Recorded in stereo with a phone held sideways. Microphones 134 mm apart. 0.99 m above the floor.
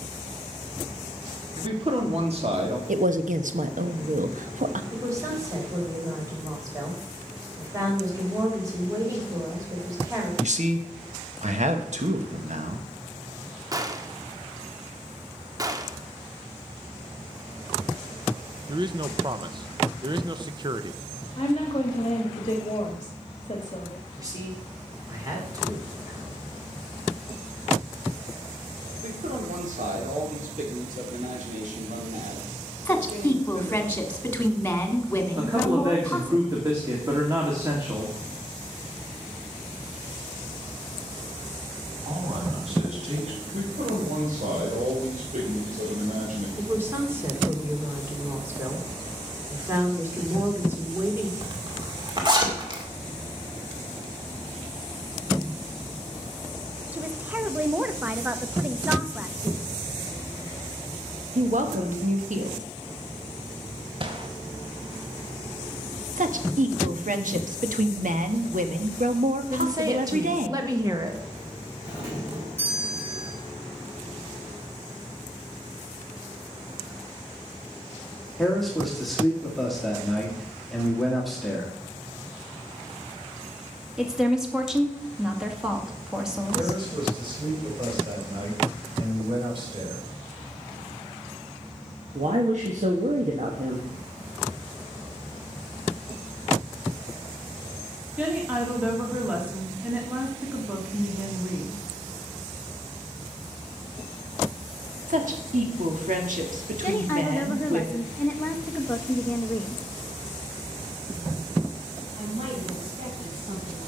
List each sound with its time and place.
1.6 s a man speaking: 40° right (ahead or behind), 1.9 m; by 2.8 s 55° right (ahead or behind), 2 m
2.9 s a man speaking: 75° right (ahead or behind), 0.8 m
4.9 s a woman speaking: 25° right (ahead or behind), 4 m
10.4 s a man speaking: 60° right (ahead or behind), 1.2 m
13.7 s a gunshot: 25° right (ahead or behind), 0.7 m
18.7 s a man speaking: 35° right (ahead or behind), 0.7 m
21.4 s a woman speaking: 40° left (ahead or behind), 1.5 m
24.2 s a man speaking: 25° right (ahead or behind), 3.5 m
28.9 s a man speaking: 75° right (ahead or behind), 3 m
32.9 s a woman speaking: 15° left (ahead or behind), 2.0 m
35.4 s a man speaking: 25° right (ahead or behind), 1.9 m
42.0 s a man speaking: 55° right (ahead or behind), 7 m
43.5 s a man speaking: 75° right (ahead or behind), 3.5 m
46.6 s a woman speaking: 15° right (ahead or behind), 2.5 m
51.4 s a zipper: 35° right (ahead or behind), 2 m
56.9 s a woman speaking: 10° right (ahead or behind), 0.7 m
61.4 s a woman speaking: 70° right (ahead or behind), 1.6 m
64.0 s a gunshot: 45° right (ahead or behind), 1.2 m
66.2 s a woman speaking: 80° right, 1.2 m
69.5 s a woman speaking: 25° right (ahead or behind), 1.4 m
71.8 s a doorbell: 15° right (ahead or behind), 4.5 m
78.4 s a man speaking: centre (ahead or behind), 2 m
84.0 s a woman speaking: 5° right (ahead or behind), 1.9 m
86.5 s a man speaking: 40° right (ahead or behind), 4.5 m
92.2 s a woman speaking: 60° right (ahead or behind), 1.6 m
98.2 s a woman speaking: 10° right (ahead or behind), 2.5 m
105.1 s a woman speaking: 75° right (ahead or behind), 2 m
106.8 s a woman speaking: 15° left (ahead or behind), 0.8 m
112.1 s a woman speaking: 50° right (ahead or behind), 5.5 m